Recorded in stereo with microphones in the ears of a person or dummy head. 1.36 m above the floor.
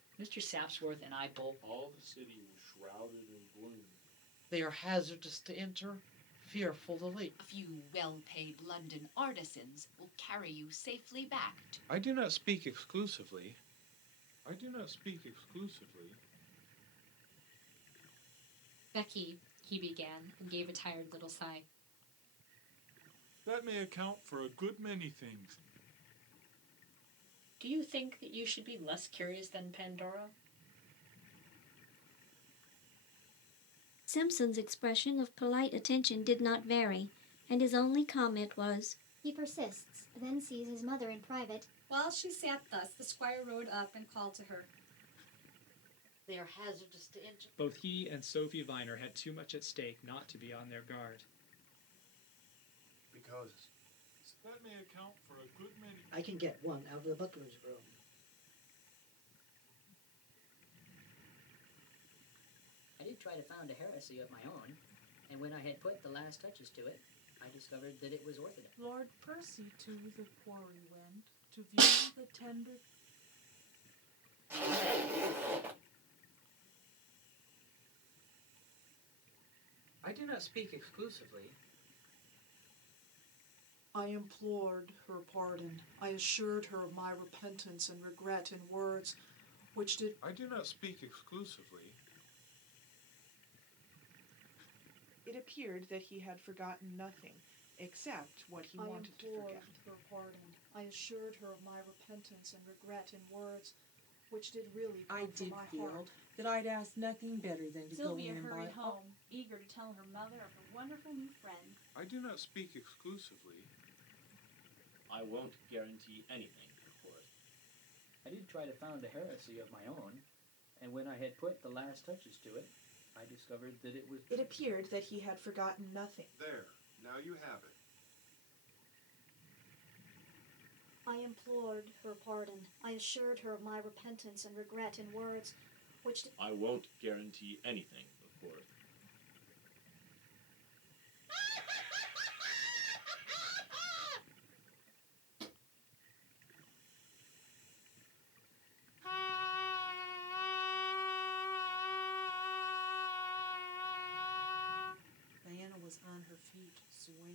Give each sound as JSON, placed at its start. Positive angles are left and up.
{"t": 0.2, "sound": "a man speaking", "side_deg": -60, "distance_m": 1.7}
{"t": 1.6, "sound": "a man speaking", "side_deg": -40, "distance_m": 2.0}
{"t": 4.5, "sound": "a man speaking", "side_deg": -5, "distance_m": 1.2}
{"t": 7.4, "sound": "a woman speaking", "side_deg": 60, "distance_m": 1.1}
{"t": 11.9, "sound": "a man speaking", "side_deg": -55, "distance_m": 0.6}
{"t": 14.4, "sound": "a man speaking", "side_deg": -35, "distance_m": 0.8}
{"t": 18.9, "sound": "a woman speaking", "side_deg": -80, "distance_m": 1.6}
{"t": 23.5, "sound": "a man speaking", "side_deg": -60, "distance_m": 0.6}
{"t": 27.6, "sound": "a woman speaking", "side_deg": -50, "distance_m": 2.5}
{"t": 34.1, "sound": "a woman speaking", "side_deg": 55, "distance_m": 0.8}
{"t": 39.2, "sound": "a woman speaking", "side_deg": -15, "distance_m": 0.8}
{"t": 41.9, "sound": "a woman speaking", "side_deg": -90, "distance_m": 3.0}
{"t": 46.3, "sound": "a man speaking", "side_deg": -10, "distance_m": 1.6}
{"t": 47.6, "sound": "a man speaking", "side_deg": 50, "distance_m": 0.6}
{"t": 53.1, "sound": "a man speaking", "side_deg": -40, "distance_m": 3.0}
{"t": 54.4, "sound": "a man speaking", "side_deg": -80, "distance_m": 3.5}
{"t": 56.1, "sound": "a man speaking", "side_deg": -55, "distance_m": 2.5}
{"t": 63.0, "sound": "a man speaking", "side_deg": 85, "distance_m": 1.1}
{"t": 68.8, "sound": "a woman speaking", "side_deg": -80, "distance_m": 1.8}
{"t": 71.8, "sound": "a snare drum", "side_deg": -75, "distance_m": 2.5}
{"t": 74.5, "sound": "a zipper", "side_deg": -15, "distance_m": 1.4}
{"t": 80.0, "sound": "a man speaking", "side_deg": -85, "distance_m": 2.5}
{"t": 83.9, "sound": "a woman speaking", "side_deg": -85, "distance_m": 2.0}
{"t": 90.2, "sound": "a man speaking", "side_deg": 85, "distance_m": 1.0}
{"t": 95.3, "sound": "a woman speaking", "side_deg": -10, "distance_m": 1.0}
{"t": 98.8, "sound": "a woman speaking", "side_deg": -45, "distance_m": 1.9}
{"t": 105.1, "sound": "a woman speaking", "side_deg": -10, "distance_m": 1.1}
{"t": 107.9, "sound": "a woman speaking", "side_deg": -30, "distance_m": 1.4}
{"t": 112.0, "sound": "a man speaking", "side_deg": 65, "distance_m": 0.9}
{"t": 115.1, "sound": "a man speaking", "side_deg": -85, "distance_m": 3.0}
{"t": 118.2, "sound": "a man speaking", "side_deg": -10, "distance_m": 0.9}
{"t": 124.3, "sound": "a woman speaking", "side_deg": -85, "distance_m": 2.0}
{"t": 126.3, "sound": "a man speaking", "side_deg": -85, "distance_m": 2.5}
{"t": 131.1, "sound": "a woman speaking", "side_deg": -30, "distance_m": 1.6}
{"t": 136.4, "sound": "a man speaking", "side_deg": -70, "distance_m": 1.5}
{"t": 141.3, "sound": "laughter", "side_deg": -30, "distance_m": 2.0}
{"t": 145.4, "sound": "a drawer", "side_deg": -30, "distance_m": 1.4}
{"t": 149.0, "sound": "a trumpet", "side_deg": 10, "distance_m": 1.1}
{"t": 155.4, "sound": "a woman speaking", "side_deg": -85, "distance_m": 2.0}